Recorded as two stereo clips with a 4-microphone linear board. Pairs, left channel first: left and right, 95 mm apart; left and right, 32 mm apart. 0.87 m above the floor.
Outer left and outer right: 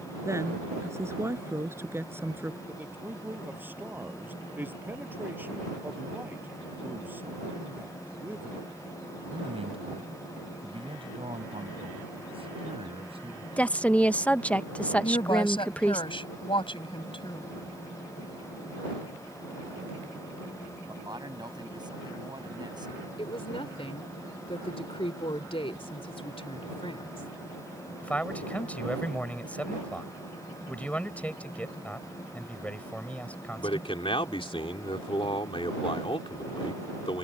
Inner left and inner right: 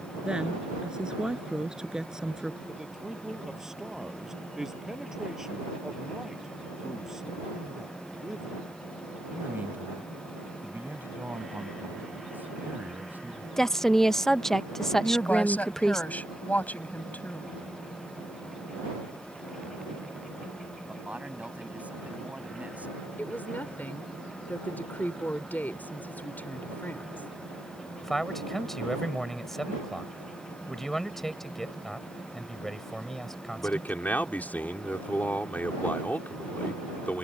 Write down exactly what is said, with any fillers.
Then, as his wife rose to get some for food, the twinkling of stars is penetration of light through something that withers. Destiny is subject to such Nearby grim caprice. Watching him too. The modern nothing is something more than this. It was nothing that the decree bore a date since his return to France. If I were to come to you every morning at seven o'clock, would you undertake to get up and be ready for me? Asked Constance. But it can now be seen that if the law may apply ultimately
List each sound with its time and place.
0.2 s a woman speaking: 30° right (ahead or behind); by 2.6 s 20° right (ahead or behind)
2.7 s a man speaking: 20° right (ahead or behind)
9.3 s a man speaking: 85° right
13.6 s a woman speaking: 15° left (ahead or behind)
15.0 s a woman speaking: 65° left (ahead or behind)
20.9 s a man speaking: 50° right (ahead or behind)
23.2 s a woman speaking: 75° left (ahead or behind)
28.0 s a man speaking: 15° left (ahead or behind)
33.6 s a man speaking: 70° left (ahead or behind)